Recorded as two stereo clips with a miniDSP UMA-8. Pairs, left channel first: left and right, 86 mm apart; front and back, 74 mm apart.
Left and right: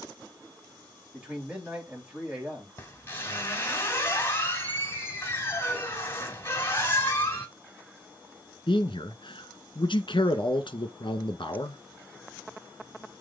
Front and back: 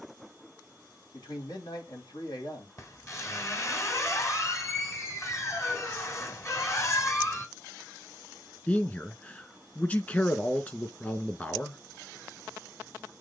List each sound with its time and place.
1.1 s a man speaking: 10° right, 3.5 m
2.8 s a squeak: 35° left, 1.9 m
8.7 s a man speaking: 65° left, 1.2 m